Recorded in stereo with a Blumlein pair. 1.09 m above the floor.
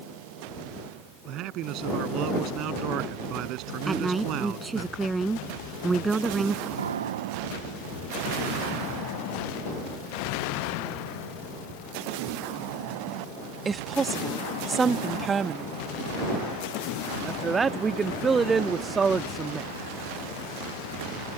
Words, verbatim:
The happiness of our love was now darkened by this tremendous cloud. At night, we choose a clearing, and we build a ring of... If possible, something permanent. After that, we can fill it in with solid cement.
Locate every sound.
1.2 s a man speaking: 35° right
3.9 s a woman speaking: 10° right
6.8 s a piano: 70° right
13.7 s a woman speaking: 15° right
17.2 s a man speaking: 15° right